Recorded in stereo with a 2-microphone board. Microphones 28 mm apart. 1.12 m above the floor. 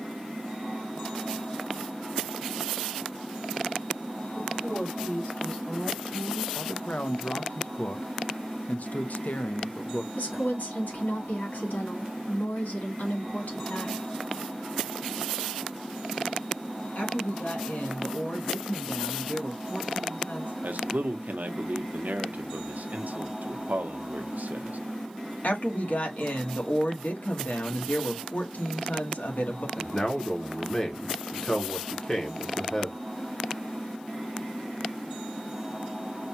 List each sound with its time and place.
4.3 s a woman speaking: 70° left (ahead or behind), 3 m; by 6.5 s 45° left (ahead or behind), 2.5 m
6.5 s a man speaking: 65° left (ahead or behind), 0.6 m
10.2 s a woman speaking: 85° left, 2.0 m
16.9 s a woman speaking: 80° left, 1.9 m
20.6 s a man speaking: 80° right, 0.7 m
25.4 s a woman speaking: 75° left (ahead or behind), 1.1 m
29.8 s a man speaking: 30° left (ahead or behind), 1.0 m